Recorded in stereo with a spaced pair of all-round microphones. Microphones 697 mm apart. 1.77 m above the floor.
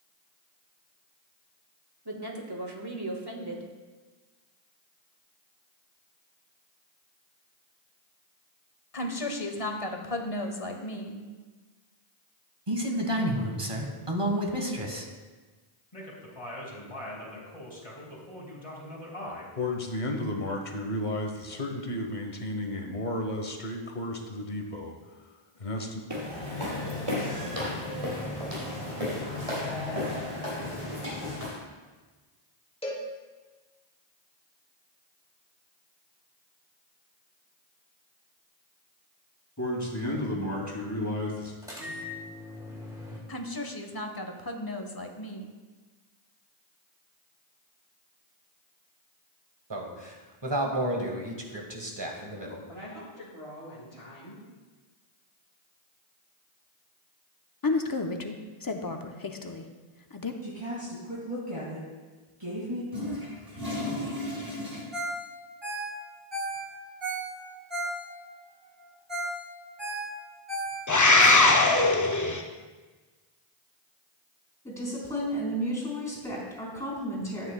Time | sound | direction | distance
2.0 | a woman speaking | 30° right (ahead or behind) | 1.5 m
8.9 | a woman speaking | 50° left (ahead or behind) | 1.2 m
12.7 | a man speaking | 45° right (ahead or behind) | 1.5 m
15.9 | a man speaking | 45° left (ahead or behind) | 2.5 m
19.6 | a man speaking | 80° left | 1.3 m
26.1 | footsteps | 35° right (ahead or behind) | 2 m
32.8 | a cowbell | 10° left (ahead or behind) | 1.5 m
39.6 | a man speaking | 20° left (ahead or behind) | 2.5 m
41.6 | a microwave | 5° right (ahead or behind) | 2.5 m
43.3 | a woman speaking | 30° left (ahead or behind) | 1.0 m
49.7 | a man speaking | 35° right (ahead or behind) | 1.6 m
52.7 | a woman speaking | 50° left (ahead or behind) | 2 m
57.6 | a woman speaking | 30° left (ahead or behind) | 0.7 m
60.4 | a woman speaking | 40° right (ahead or behind) | 2 m
62.9 | a toilet flushing | 30° right (ahead or behind) | 3.5 m
64.9 | a ringtone | 35° right (ahead or behind) | 3 m
70.9 | a scream | 25° left (ahead or behind) | 0.6 m
74.7 | a woman speaking | 5° left (ahead or behind) | 4 m